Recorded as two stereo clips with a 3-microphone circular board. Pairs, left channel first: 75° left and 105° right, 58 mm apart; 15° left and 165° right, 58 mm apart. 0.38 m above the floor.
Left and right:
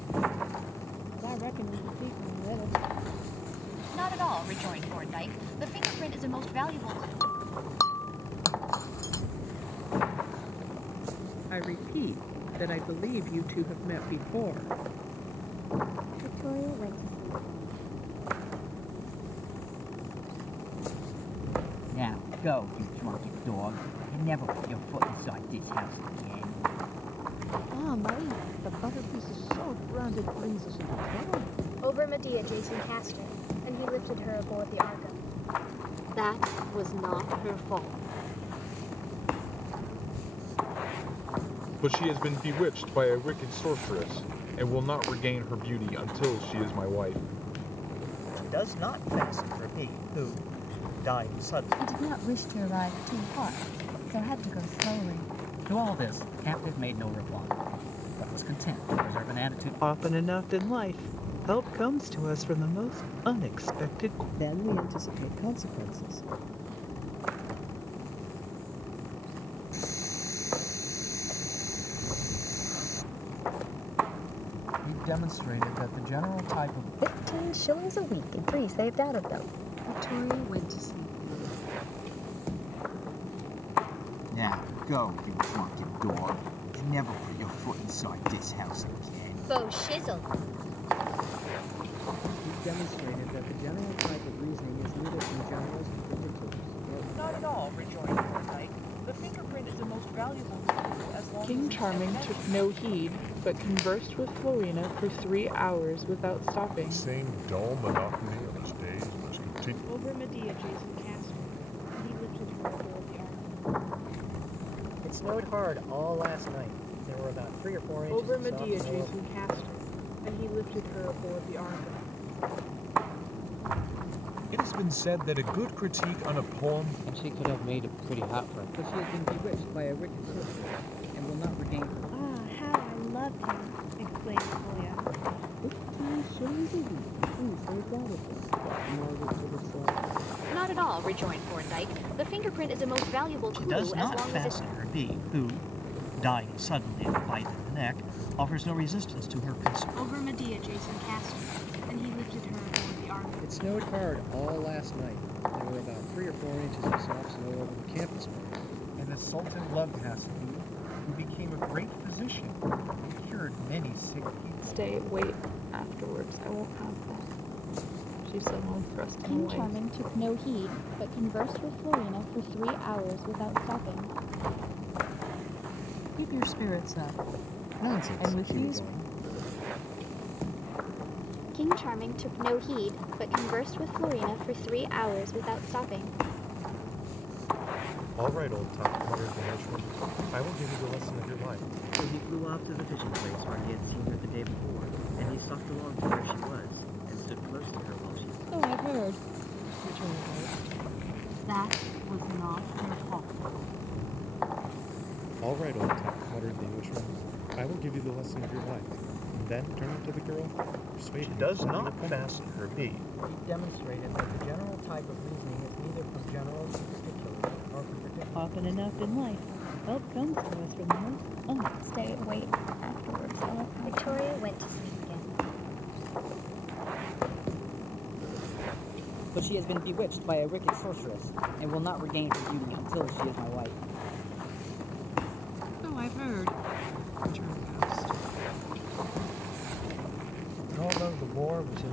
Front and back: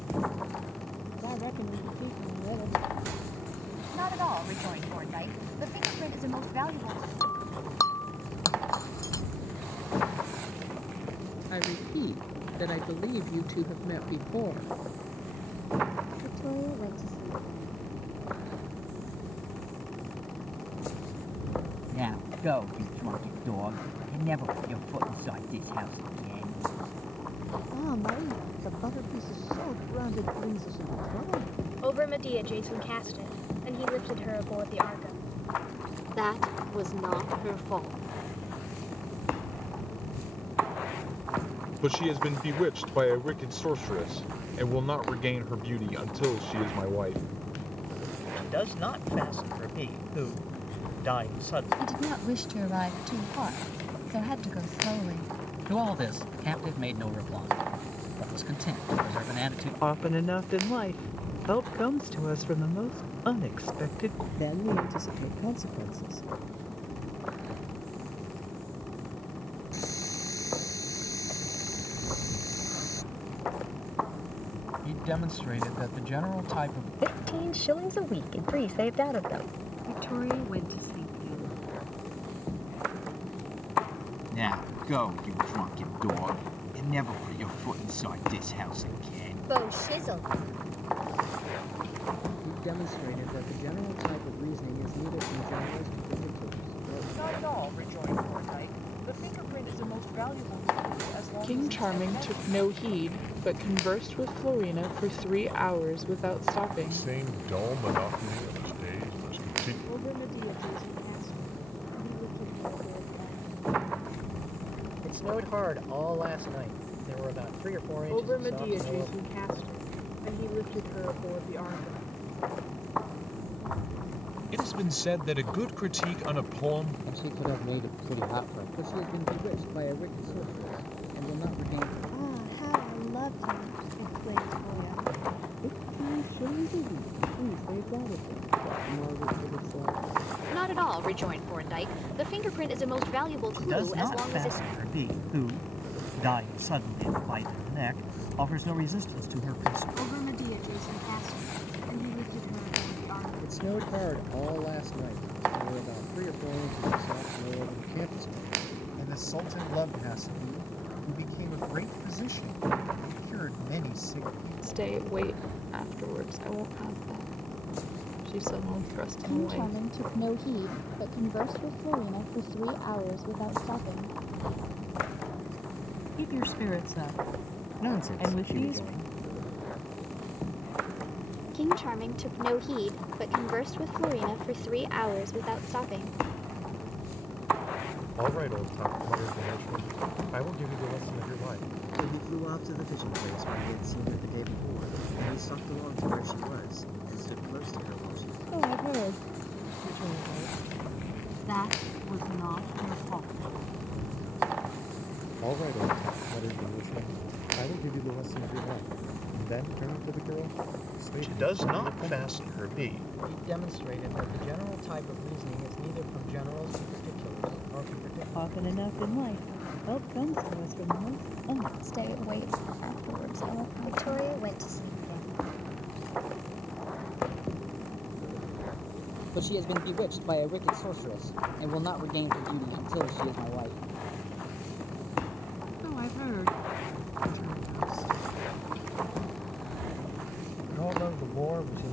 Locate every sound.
1.2 s a woman speaking: 35° left
3.9 s a woman speaking: 160° left
7.2 s breaking glass: 45° left
11.5 s a woman speaking: 25° left
16.2 s a woman speaking: 10° left
21.9 s a man speaking: 135° left
27.7 s a woman speaking: 5° right
31.8 s a woman speaking: 75° left
36.2 s a woman speaking: 115° left
41.8 s a man speaking: 120° left
48.4 s a man speaking: 70° left
51.8 s a woman speaking: 115° left
55.7 s a man speaking: 120° left
59.8 s a woman speaking: 5° right
64.4 s a man speaking: 45° left
69.7 s a hiss: 40° left
74.8 s a man speaking: 85° left
77.0 s a woman speaking: 80° left
79.9 s a woman speaking: 70° left
84.3 s a man speaking: 85° left
89.5 s a woman speaking: 175° right
92.4 s a man speaking: 45° left
97.1 s a woman speaking: 35° left
101.4 s a woman speaking: 90° left
106.8 s a man speaking: 125° right
109.9 s a woman speaking: 5° left
115.0 s a man speaking: 115° right
118.1 s a woman speaking: 40° left
124.5 s a man speaking: 80° right
127.1 s a man speaking: 5° left
128.8 s a man speaking: 5° left
132.1 s a woman speaking: 15° left
135.6 s a woman speaking: 60° left
140.5 s a woman speaking: 85° right
143.5 s a man speaking: 150° left
149.9 s a woman speaking: 5° right
153.4 s a man speaking: 15° right
159.0 s a man speaking: 25° left
164.6 s a woman speaking: 110° right
169.2 s a woman speaking: 5° left
176.2 s a woman speaking: 60° left
177.8 s a man speaking: 60° left
181.5 s a woman speaking: 120° left
188.2 s a man speaking: 35° right
192.0 s a man speaking: 15° left
198.5 s a woman speaking: 35° right
201.5 s a woman speaking: 45° right
205.4 s a man speaking: 15° right
211.2 s a man speaking: 95° right
213.3 s a man speaking: 120° left
218.3 s a woman speaking: 40° right
221.8 s a woman speaking: 25° left
223.8 s a woman speaking: 20° left
229.3 s a man speaking: 25° left
235.8 s a woman speaking: 10° right
240.7 s a man speaking: 30° right